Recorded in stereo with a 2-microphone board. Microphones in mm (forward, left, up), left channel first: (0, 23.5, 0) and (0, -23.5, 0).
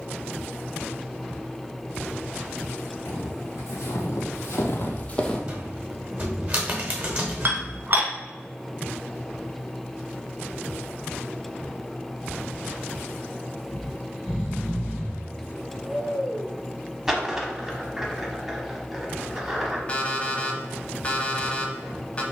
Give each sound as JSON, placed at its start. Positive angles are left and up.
{"t": 3.0, "sound": "footsteps", "side_deg": 65, "distance_m": 2.0}
{"t": 5.5, "sound": "a cupboard door", "side_deg": -25, "distance_m": 1.0}
{"t": 7.5, "sound": "dishes clattering", "side_deg": -45, "distance_m": 1.3}
{"t": 13.7, "sound": "snoring", "side_deg": 10, "distance_m": 1.9}
{"t": 17.1, "sound": "a dropped coin", "side_deg": -10, "distance_m": 0.8}
{"t": 19.9, "sound": "an alarm clock", "side_deg": 25, "distance_m": 0.7}